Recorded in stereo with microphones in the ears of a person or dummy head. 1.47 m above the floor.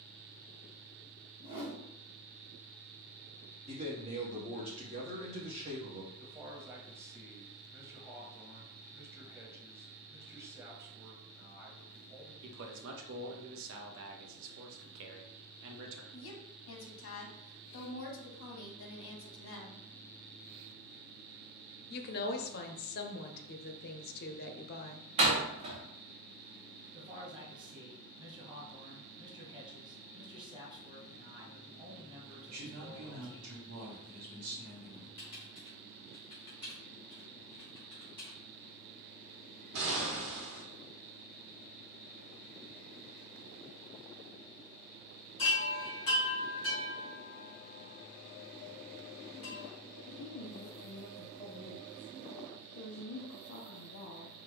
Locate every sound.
1.4 s a whoosh: 10° right (ahead or behind), 0.9 m
3.7 s a man speaking: 30° right (ahead or behind), 0.7 m
6.2 s a man speaking: 15° right (ahead or behind), 1.1 m
12.4 s a man speaking: 70° right (ahead or behind), 0.9 m
16.1 s a woman speaking: 75° left (ahead or behind), 1.0 m
21.9 s a woman speaking: 50° left (ahead or behind), 0.7 m
25.2 s a door slam: 30° right (ahead or behind), 0.7 m
26.9 s a man speaking: 25° right (ahead or behind), 1.6 m
32.5 s a man speaking: 85° right, 1.4 m
35.2 s typing on a keyboard: 25° left (ahead or behind), 1.7 m
39.7 s an explosion: 75° right (ahead or behind), 1.1 m
45.4 s a chime: 30° left (ahead or behind), 1.8 m
50.1 s a woman speaking: 60° left (ahead or behind), 0.6 m